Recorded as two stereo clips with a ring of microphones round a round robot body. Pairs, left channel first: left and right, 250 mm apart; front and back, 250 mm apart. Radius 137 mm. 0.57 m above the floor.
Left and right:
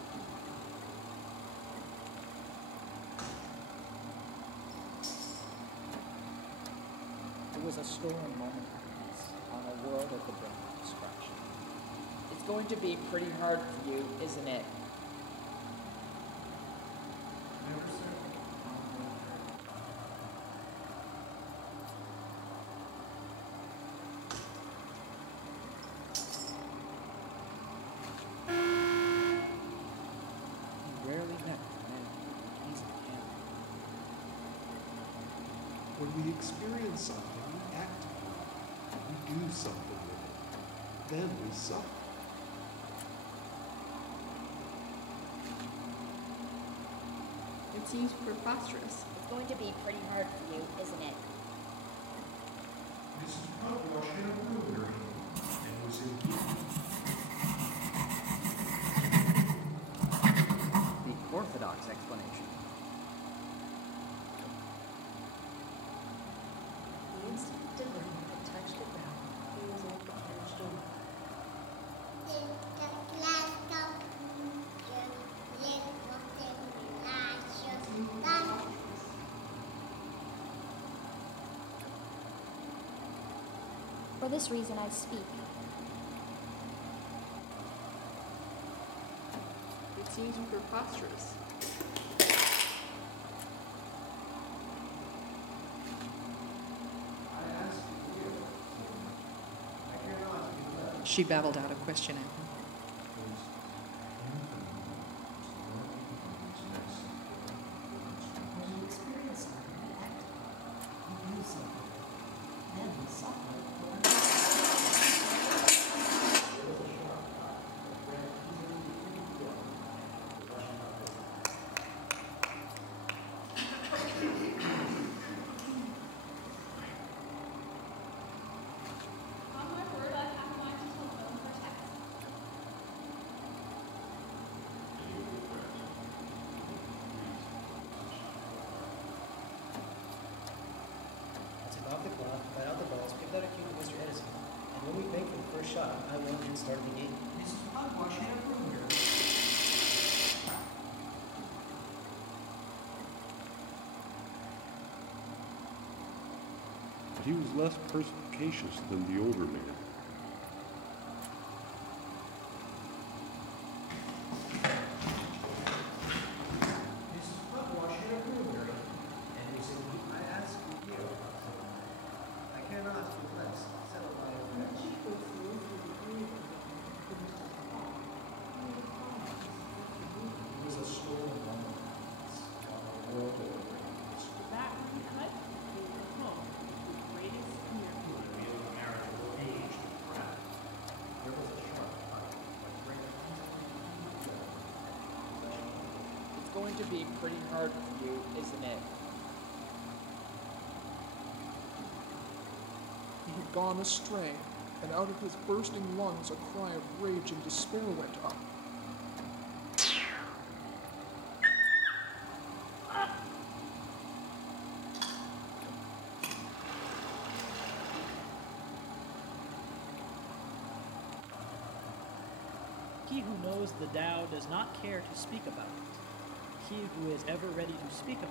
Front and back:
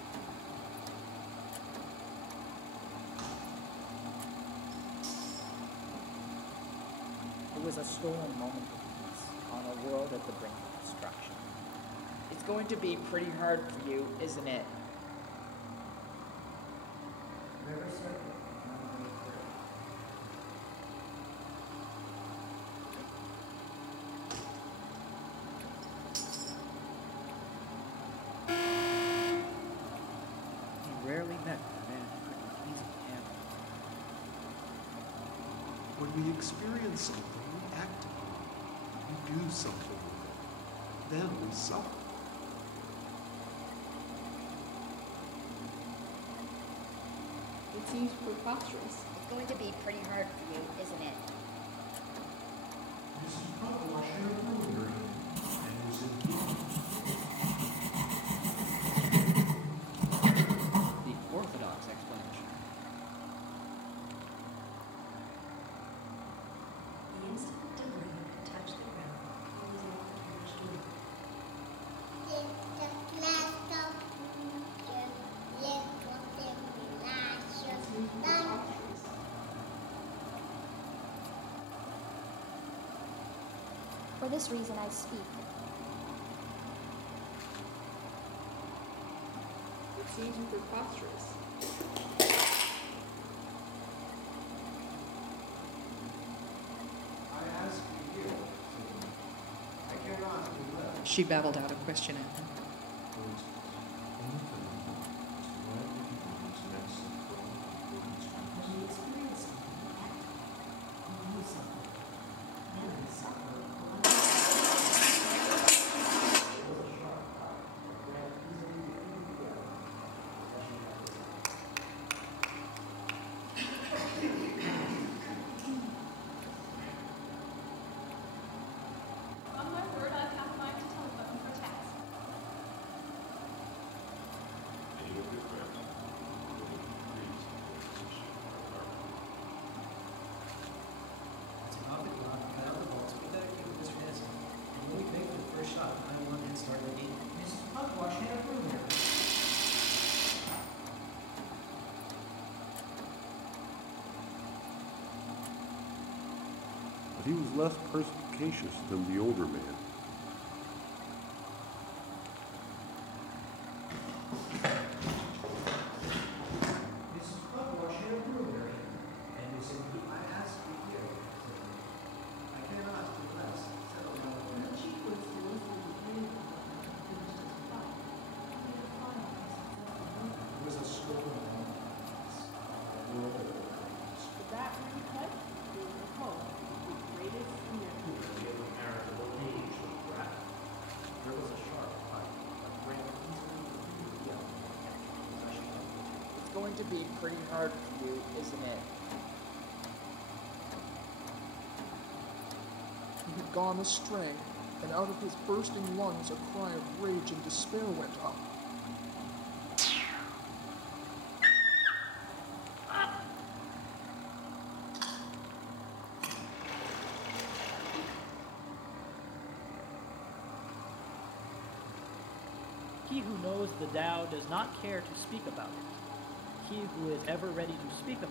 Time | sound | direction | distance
3.2 | keys jangling | 170° left | 3.5 m
7.5 | a man speaking | 65° right | 0.6 m
12.3 | a woman speaking | 40° left | 0.7 m
17.5 | a man speaking | 80° left | 4 m
24.3 | keys jangling | 120° right | 0.9 m
28.5 | an alarm | 5° right | 3 m
30.9 | a man speaking | 75° right | 0.6 m
36.0 | a man speaking | 30° left | 1.2 m
47.7 | a woman speaking | 115° left | 1.1 m
49.1 | a woman speaking | 145° right | 0.9 m
53.1 | a man speaking | 135° left | 7.5 m
55.4 | writing | 115° right | 1.5 m
61.0 | a man speaking | 155° left | 0.9 m
67.1 | a woman speaking | 165° left | 3 m
72.3 | singing | 130° right | 1.7 m
77.7 | a woman speaking | 25° left | 4.5 m
84.2 | a woman speaking | 130° left | 0.7 m
90.0 | a woman speaking | 120° left | 1.3 m
91.6 | a pop | 70° left | 1.9 m
97.3 | a man speaking | 15° left | 4.5 m
101.0 | a woman speaking | 135° right | 0.7 m
103.2 | a man speaking | 45° right | 1.6 m
108.5 | a man speaking | 170° right | 4.5 m
114.0 | a baby crying | 45° left | 0.9 m
116.5 | a man speaking | 135° left | 9.5 m
121.1 | a clap | 170° right | 1.4 m
123.4 | throat clearing | 120° left | 3 m
129.5 | a woman speaking | 20° left | 3.5 m
134.9 | a man speaking | 15° right | 6.5 m
141.6 | a man speaking | 150° left | 2.5 m
147.3 | a man speaking | 90° left | 4 m
148.9 | a camera shutter | 150° left | 1.8 m
150.5 | a dropped coin | 160° left | 7.5 m
157.2 | a man speaking | 105° right | 0.6 m
163.9 | footsteps | 95° left | 6 m
167.1 | a man speaking | 130° left | 2.5 m
170.1 | a man speaking | 135° left | 4.5 m
174.5 | a woman speaking | 15° left | 2 m
180.5 | a man speaking | 150° left | 3.5 m
184.4 | a woman speaking | 100° left | 1.0 m
188.0 | a man speaking | 75° left | 5.5 m
191.2 | a man speaking | 40° left | 2.5 m
196.4 | a woman speaking | 125° right | 0.7 m
203.3 | a woman speaking | 130° right | 0.6 m
209.8 | a whoosh | straight behind | 0.8 m
211.4 | a scream | 10° left | 1.7 m
214.9 | chewing | 155° right | 2.5 m
216.5 | a splash | 45° right | 3 m
223.1 | a man speaking | 100° right | 0.6 m